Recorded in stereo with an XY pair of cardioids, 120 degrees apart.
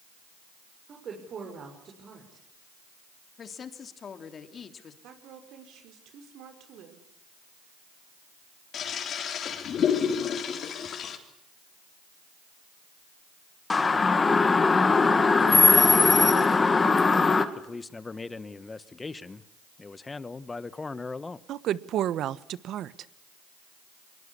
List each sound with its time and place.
0.9 s a woman speaking: 45° right, 6.5 m
3.4 s a woman speaking: 40° left, 3 m
5.0 s a woman speaking: 70° right, 6 m
8.7 s a toilet flushing: 50° left, 4.5 m
13.7 s a siren: 25° left, 2.5 m
17.6 s a man speaking: 20° left, 1.3 m
21.5 s a woman speaking: 60° right, 1.2 m